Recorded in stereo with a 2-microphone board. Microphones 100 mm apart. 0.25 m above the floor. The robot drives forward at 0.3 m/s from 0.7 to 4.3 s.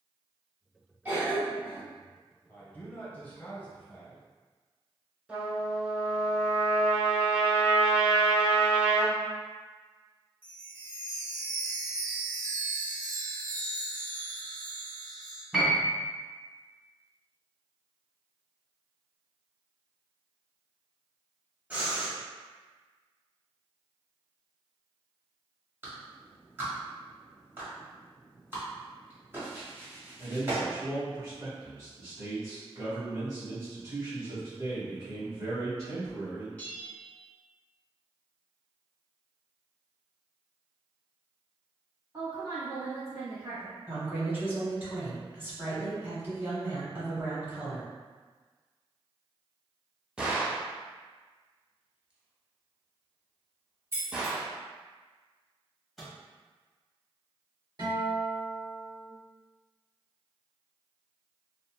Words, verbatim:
I do not disguise the fact And in such long perspectives, the states, governments, and institutions of today became very temporary. Tom Greenidge was only twenty, a sprightly, active young man of a brown color.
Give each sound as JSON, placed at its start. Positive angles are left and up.
{"t": 1.1, "sound": "a cough", "side_deg": -20, "distance_m": 1.2}
{"t": 2.5, "sound": "a man speaking", "side_deg": 20, "distance_m": 1.0}
{"t": 5.3, "sound": "a trumpet", "side_deg": -10, "distance_m": 0.8}
{"t": 10.4, "sound": "a chime", "side_deg": 15, "distance_m": 1.0}
{"t": 15.5, "sound": "a piano", "side_deg": 0, "distance_m": 0.9}
{"t": 21.7, "sound": "breathing", "side_deg": -15, "distance_m": 1.2}
{"t": 25.8, "sound": "a clap", "side_deg": -20, "distance_m": 1.3}
{"t": 30.2, "sound": "a man speaking", "side_deg": -35, "distance_m": 1.1}
{"t": 36.6, "sound": "a bell", "side_deg": 20, "distance_m": 0.7}
{"t": 42.1, "sound": "a woman speaking", "side_deg": -35, "distance_m": 1.4}
{"t": 43.9, "sound": "a woman speaking", "side_deg": -20, "distance_m": 1.2}
{"t": 50.2, "sound": "a gunshot", "side_deg": -10, "distance_m": 0.6}
{"t": 53.9, "sound": "keys jangling", "side_deg": -30, "distance_m": 1.8}
{"t": 56.0, "sound": "a microwave", "side_deg": 0, "distance_m": 1.2}
{"t": 57.8, "sound": "a guitar", "side_deg": -40, "distance_m": 1.8}